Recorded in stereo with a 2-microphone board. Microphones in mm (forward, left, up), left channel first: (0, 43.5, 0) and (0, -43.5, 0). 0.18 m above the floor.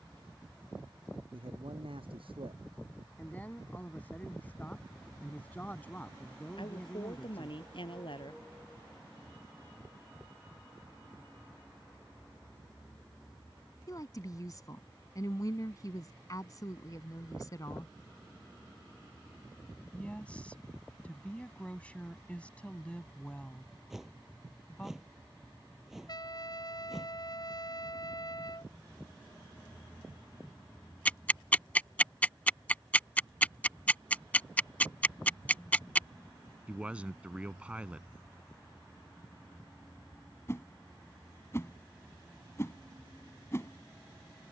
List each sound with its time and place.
1.3 s a man speaking: 75° right (ahead or behind)
3.2 s a man speaking: 20° left (ahead or behind)
6.6 s a woman speaking: 65° left (ahead or behind)
13.9 s a woman speaking: 40° left (ahead or behind)
19.9 s a woman speaking: 15° left (ahead or behind)
23.9 s a whoosh: 5° right (ahead or behind)
26.1 s a trumpet: 50° left (ahead or behind)
31.1 s ticking: 15° left (ahead or behind)
36.7 s a man speaking: 15° right (ahead or behind)
40.5 s a whoosh: 30° left (ahead or behind)